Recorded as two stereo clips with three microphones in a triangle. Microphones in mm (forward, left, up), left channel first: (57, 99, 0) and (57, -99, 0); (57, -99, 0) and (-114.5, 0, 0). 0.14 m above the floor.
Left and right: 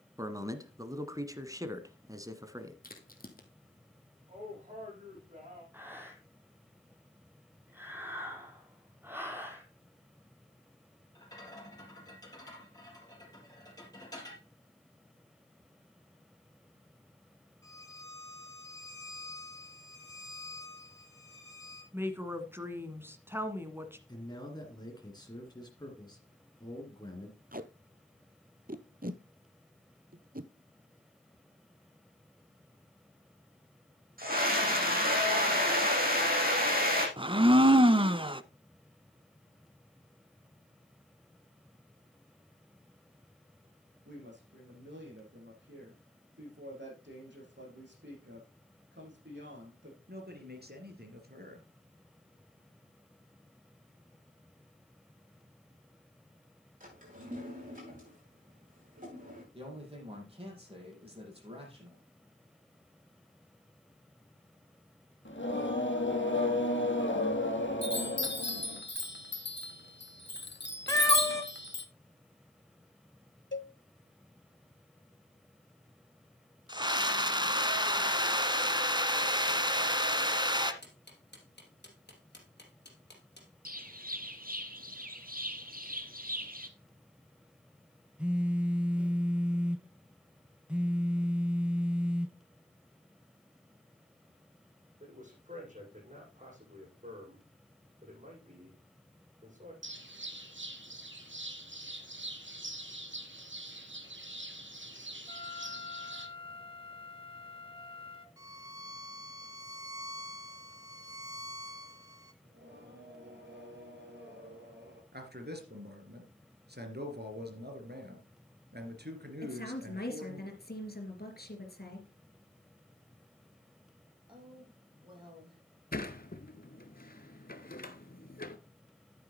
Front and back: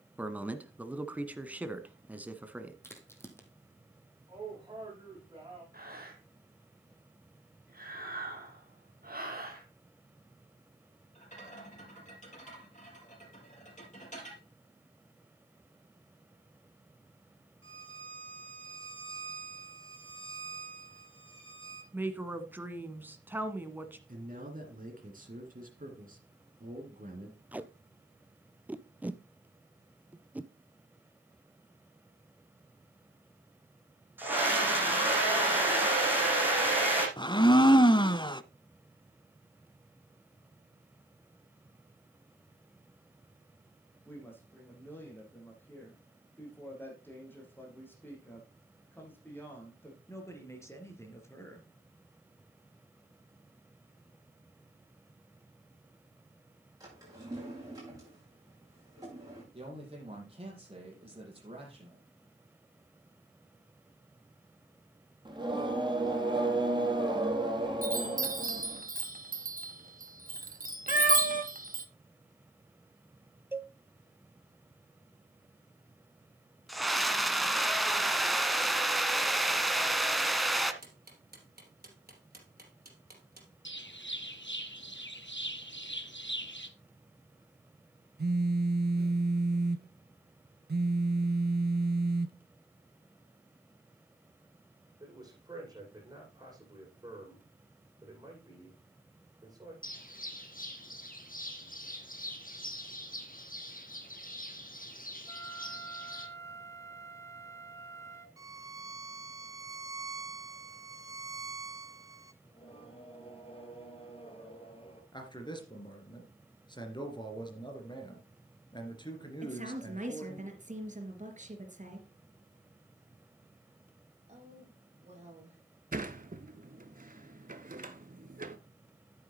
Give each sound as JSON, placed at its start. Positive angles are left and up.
{"t": 0.2, "sound": "a man speaking", "azimuth_deg": -135, "distance_m": 1.1}
{"t": 2.8, "sound": "a crack", "azimuth_deg": 45, "distance_m": 1.7}
{"t": 4.3, "sound": "a man speaking", "azimuth_deg": -140, "distance_m": 8.0}
{"t": 5.7, "sound": "breathing", "azimuth_deg": -170, "distance_m": 2.0}
{"t": 11.2, "sound": "a rattle", "azimuth_deg": 20, "distance_m": 4.0}
{"t": 17.6, "sound": "a violin", "azimuth_deg": 165, "distance_m": 2.5}
{"t": 21.9, "sound": "a woman speaking", "azimuth_deg": -145, "distance_m": 1.2}
{"t": 24.1, "sound": "a man speaking", "azimuth_deg": 150, "distance_m": 2.0}
{"t": 27.5, "sound": "tape being pulled", "azimuth_deg": -125, "distance_m": 0.7}
{"t": 34.2, "sound": "a scream", "azimuth_deg": -130, "distance_m": 6.5}
{"t": 37.2, "sound": "a blender", "azimuth_deg": -65, "distance_m": 0.5}
{"t": 44.0, "sound": "a woman speaking", "azimuth_deg": -110, "distance_m": 6.0}
{"t": 50.1, "sound": "a man speaking", "azimuth_deg": -105, "distance_m": 3.0}
{"t": 56.8, "sound": "a drawer", "azimuth_deg": -135, "distance_m": 7.5}
{"t": 59.5, "sound": "a man speaking", "azimuth_deg": -150, "distance_m": 6.5}
{"t": 65.2, "sound": "singing", "azimuth_deg": 85, "distance_m": 2.5}
{"t": 67.8, "sound": "a chime", "azimuth_deg": 110, "distance_m": 1.0}
{"t": 70.9, "sound": "a cat meowing", "azimuth_deg": 15, "distance_m": 1.5}
{"t": 73.5, "sound": "a cowbell", "azimuth_deg": 75, "distance_m": 0.6}
{"t": 76.7, "sound": "a scream", "azimuth_deg": -120, "distance_m": 1.3}
{"t": 80.8, "sound": "ticking", "azimuth_deg": 115, "distance_m": 3.0}
{"t": 83.7, "sound": "a bird", "azimuth_deg": -50, "distance_m": 1.3}
{"t": 88.2, "sound": "a phone buzzing", "azimuth_deg": -175, "distance_m": 0.6}
{"t": 95.0, "sound": "a man speaking", "azimuth_deg": -140, "distance_m": 8.5}
{"t": 99.8, "sound": "a bird", "azimuth_deg": -75, "distance_m": 1.4}
{"t": 105.3, "sound": "a flute", "azimuth_deg": 40, "distance_m": 1.0}
{"t": 108.4, "sound": "a violin", "azimuth_deg": -150, "distance_m": 0.6}
{"t": 112.4, "sound": "singing", "azimuth_deg": -90, "distance_m": 2.0}
{"t": 115.1, "sound": "a man speaking", "azimuth_deg": -95, "distance_m": 2.5}
{"t": 119.4, "sound": "a woman speaking", "azimuth_deg": 110, "distance_m": 3.0}
{"t": 124.3, "sound": "a woman speaking", "azimuth_deg": -155, "distance_m": 6.0}
{"t": 125.9, "sound": "a sliding door", "azimuth_deg": 115, "distance_m": 0.8}